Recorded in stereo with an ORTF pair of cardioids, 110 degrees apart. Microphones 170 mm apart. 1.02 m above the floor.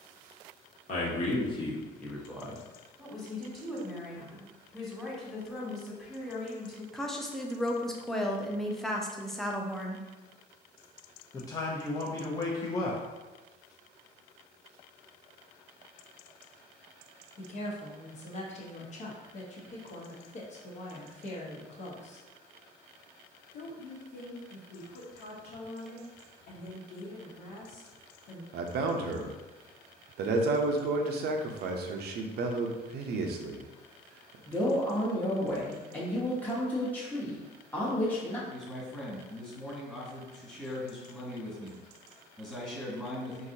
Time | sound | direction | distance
0.9 | a man speaking | 50° left | 1.2 m
3.0 | a woman speaking | straight ahead | 1.5 m
6.9 | a woman speaking | straight ahead | 0.5 m
11.3 | a man speaking | 20° left | 0.6 m
17.4 | a woman speaking | 40° left | 0.9 m
23.5 | a woman speaking | 65° left | 1.1 m
28.5 | a man speaking | 70° right | 0.6 m
34.5 | a man speaking | 10° left | 0.9 m
38.5 | a man speaking | 5° left | 1.6 m